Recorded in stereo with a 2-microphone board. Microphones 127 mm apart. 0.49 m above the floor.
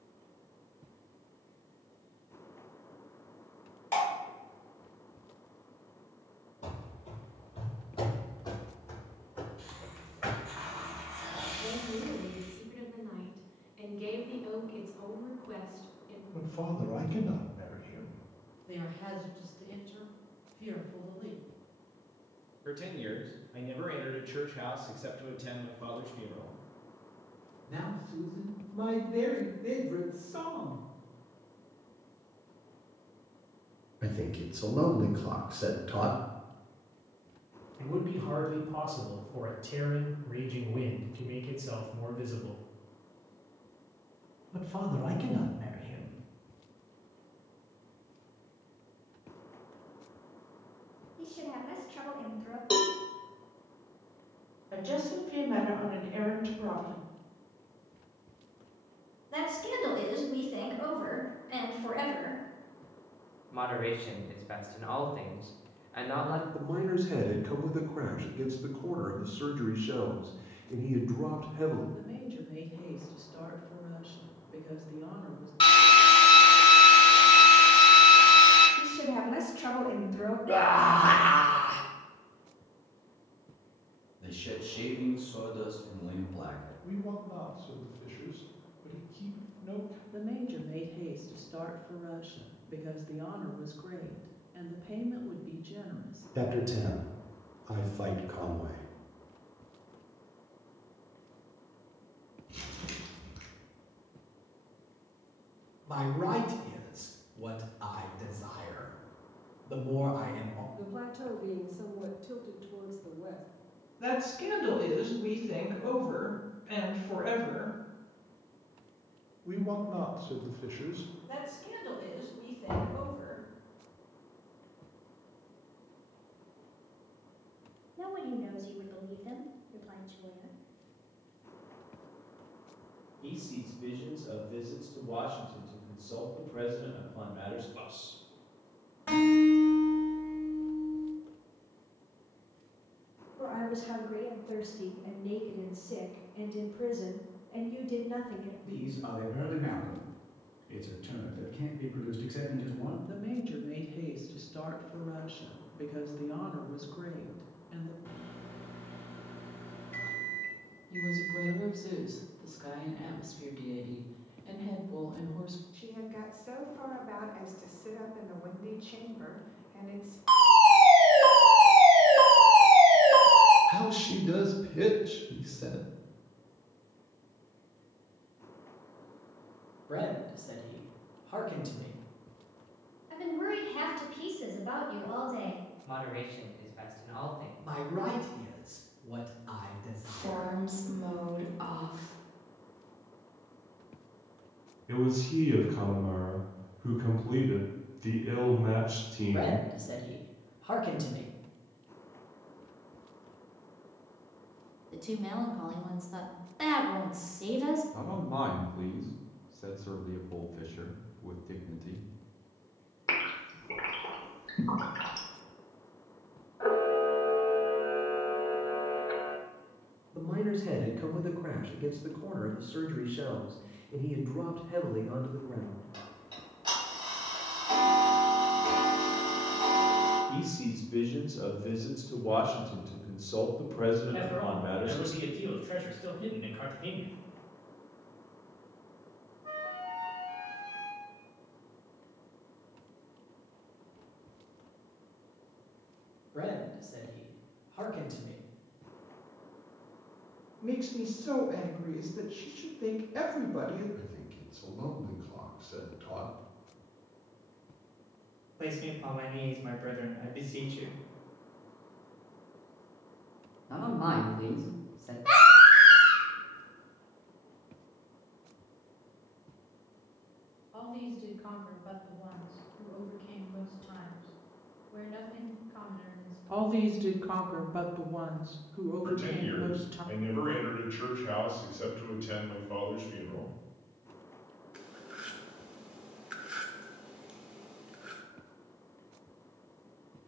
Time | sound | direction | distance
3.9 | dripping | 20° left (ahead or behind) | 1.6 m
6.6 | running footsteps | 70° left (ahead or behind) | 1.3 m
9.6 | a hiss | centre (ahead or behind) | 1.0 m
11.6 | a woman speaking | 15° left (ahead or behind) | 2.0 m
16.3 | a man speaking | 30° left (ahead or behind) | 1.1 m
18.7 | a man speaking | 20° left (ahead or behind) | 1.3 m
22.6 | a man speaking | centre (ahead or behind) | 0.9 m
27.7 | a man speaking | 15° right (ahead or behind) | 1.6 m
34.0 | a man speaking | 10° right (ahead or behind) | 0.8 m
37.8 | a man speaking | 20° right (ahead or behind) | 0.9 m
44.5 | a man speaking | centre (ahead or behind) | 1.2 m
51.2 | a woman speaking | 5° left (ahead or behind) | 0.7 m
52.7 | a cowbell | 40° left (ahead or behind) | 0.9 m
54.7 | a woman speaking | 20° right (ahead or behind) | 2 m
59.3 | a woman speaking | 35° left (ahead or behind) | 1.7 m
63.5 | a man speaking | 10° left (ahead or behind) | 0.8 m
66.5 | a man speaking | 20° right (ahead or behind) | 0.7 m
71.9 | a woman speaking | 10° right (ahead or behind) | 1.3 m
75.6 | a drill | 45° left (ahead or behind) | 0.7 m
78.8 | a woman speaking | 25° left (ahead or behind) | 1.0 m
80.5 | a scream | 15° left (ahead or behind) | 0.7 m
84.2 | a man speaking | 45° left (ahead or behind) | 1.6 m
86.8 | a man speaking | 20° left (ahead or behind) | 1.2 m
90.1 | a woman speaking | 15° right (ahead or behind) | 0.7 m
96.3 | a man speaking | 25° right (ahead or behind) | 0.8 m
102.5 | crumpling | 50° right (ahead or behind) | 1.0 m
105.8 | a man speaking | 20° right (ahead or behind) | 1.8 m
110.7 | a woman speaking | 25° right (ahead or behind) | 1.0 m
114.0 | a woman speaking | 15° left (ahead or behind) | 2 m
119.5 | a man speaking | 25° right (ahead or behind) | 0.7 m
121.3 | a woman speaking | 60° left (ahead or behind) | 1.9 m
122.7 | knocking | 45° left (ahead or behind) | 1.7 m
128.0 | a woman speaking | 20° right (ahead or behind) | 0.9 m
133.2 | a man speaking | 10° left (ahead or behind) | 1.7 m
137.8 | a man speaking | 25° right (ahead or behind) | 1.5 m
139.1 | a guitar | 15° left (ahead or behind) | 1.8 m
143.4 | a woman speaking | 50° left (ahead or behind) | 1.1 m
148.6 | a man speaking | 45° left (ahead or behind) | 1.7 m
153.1 | a woman speaking | 10° left (ahead or behind) | 0.8 m
158.1 | a microwave | 15° left (ahead or behind) | 0.5 m
160.9 | a woman speaking | 5° left (ahead or behind) | 1.5 m
165.7 | a woman speaking | 10° right (ahead or behind) | 0.8 m
170.3 | a fire alarm | 5° right (ahead or behind) | 2.0 m
173.7 | a woman speaking | 5° left (ahead or behind) | 1.0 m
179.9 | a man speaking | 40° left (ahead or behind) | 0.9 m
183.1 | a woman speaking | 60° left (ahead or behind) | 1.6 m
185.8 | a man speaking | 35° left (ahead or behind) | 1.7 m
187.6 | a man speaking | 10° right (ahead or behind) | 1.5 m
190.0 | a woman speaking | 30° right (ahead or behind) | 1.3 m
194.9 | a man speaking | 25° right (ahead or behind) | 1.1 m
199.3 | a man speaking | 35° left (ahead or behind) | 0.8 m
204.9 | a woman speaking | 5° right (ahead or behind) | 0.8 m
207.9 | a man speaking | 25° left (ahead or behind) | 0.7 m
213.1 | a gasp | 25° left (ahead or behind) | 0.9 m
216.6 | a camera shutter | 30° left (ahead or behind) | 0.6 m
220.1 | a man speaking | 15° right (ahead or behind) | 0.8 m
225.9 | ticking | 35° right (ahead or behind) | 1.9 m
230.3 | a man speaking | 25° left (ahead or behind) | 0.9 m
234.1 | a man speaking | 45° left (ahead or behind) | 1.6 m
239.4 | a flute | 30° right (ahead or behind) | 1.1 m
246.3 | a man speaking | 35° left (ahead or behind) | 1.4 m
250.6 | a woman speaking | centre (ahead or behind) | 1.1 m
253.9 | a man speaking | 10° right (ahead or behind) | 1.6 m
258.6 | a man speaking | 25° right (ahead or behind) | 1.0 m
263.7 | a man speaking | 20° left (ahead or behind) | 0.9 m
265.2 | a baby crying | 10° right (ahead or behind) | 1.7 m
270.7 | a woman speaking | 10° left (ahead or behind) | 2 m
276.5 | a woman speaking | 15° right (ahead or behind) | 0.7 m
279.0 | a man speaking | 15° left (ahead or behind) | 1.7 m
284.7 | cutlery clinking | 10° right (ahead or behind) | 0.5 m